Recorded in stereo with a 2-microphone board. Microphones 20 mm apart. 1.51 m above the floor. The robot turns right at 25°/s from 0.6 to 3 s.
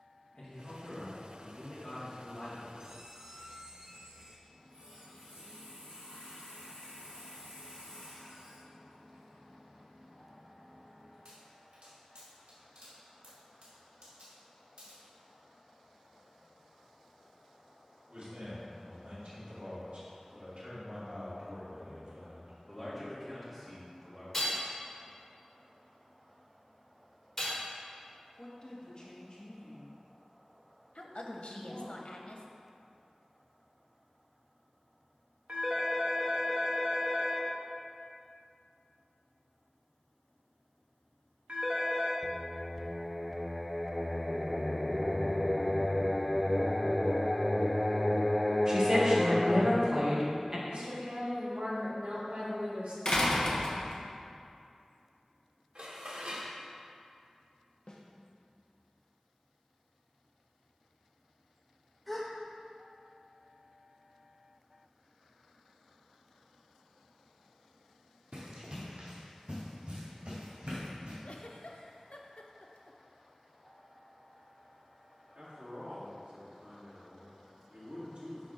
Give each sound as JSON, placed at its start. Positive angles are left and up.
{"t": 0.3, "sound": "a man speaking", "azimuth_deg": 100, "distance_m": 2.0}
{"t": 2.8, "sound": "a squeak", "side_deg": -30, "distance_m": 0.9}
{"t": 4.5, "sound": "a running tap", "side_deg": -70, "distance_m": 2.5}
{"t": 11.2, "sound": "a pop", "side_deg": -85, "distance_m": 2.5}
{"t": 18.1, "sound": "a man speaking", "side_deg": -90, "distance_m": 2.5}
{"t": 22.7, "sound": "a man speaking", "side_deg": 0, "distance_m": 2.5}
{"t": 24.3, "sound": "hammering", "side_deg": 10, "distance_m": 2.5}
{"t": 28.4, "sound": "a woman speaking", "side_deg": 40, "distance_m": 1.8}
{"t": 30.9, "sound": "a woman speaking", "side_deg": 70, "distance_m": 0.9}
{"t": 35.5, "sound": "a phone ringing", "side_deg": -70, "distance_m": 1.7}
{"t": 42.2, "sound": "singing", "side_deg": -5, "distance_m": 0.7}
{"t": 48.7, "sound": "a woman speaking", "side_deg": -35, "distance_m": 1.6}
{"t": 50.7, "sound": "a woman speaking", "side_deg": -80, "distance_m": 2.0}
{"t": 53.0, "sound": "a door slam", "side_deg": 30, "distance_m": 1.0}
{"t": 55.8, "sound": "dishes clattering", "side_deg": -55, "distance_m": 1.1}
{"t": 57.9, "sound": "a snare drum", "side_deg": 40, "distance_m": 0.9}
{"t": 62.1, "sound": "a gasp", "side_deg": 5, "distance_m": 1.2}
{"t": 68.3, "sound": "running footsteps", "side_deg": -50, "distance_m": 2.0}
{"t": 71.2, "sound": "a giggle", "side_deg": 80, "distance_m": 0.6}
{"t": 75.3, "sound": "a man speaking", "side_deg": -80, "distance_m": 2.5}